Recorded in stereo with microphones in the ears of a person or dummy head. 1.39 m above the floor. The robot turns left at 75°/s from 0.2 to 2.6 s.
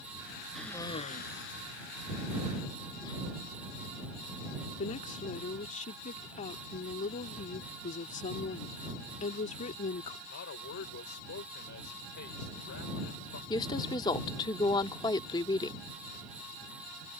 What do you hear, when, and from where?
0.6 s a cough: 5° left (ahead or behind); by 3.1 s 25° left (ahead or behind)
4.8 s a woman speaking: 40° left (ahead or behind)
10.3 s a man speaking: 60° left (ahead or behind)
13.5 s a woman speaking: 25° left (ahead or behind)